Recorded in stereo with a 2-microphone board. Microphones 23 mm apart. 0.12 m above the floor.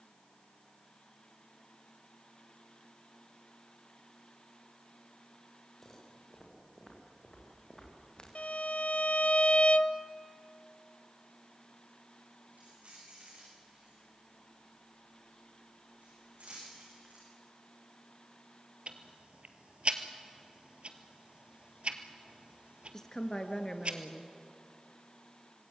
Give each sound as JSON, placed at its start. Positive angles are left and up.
{"t": 5.8, "sound": "footsteps", "side_deg": 15, "distance_m": 7.5}
{"t": 8.3, "sound": "a violin", "side_deg": 70, "distance_m": 0.6}
{"t": 12.6, "sound": "keys jangling", "side_deg": -85, "distance_m": 8.0}
{"t": 18.9, "sound": "ticking", "side_deg": -55, "distance_m": 1.4}
{"t": 22.9, "sound": "a woman speaking", "side_deg": 25, "distance_m": 1.8}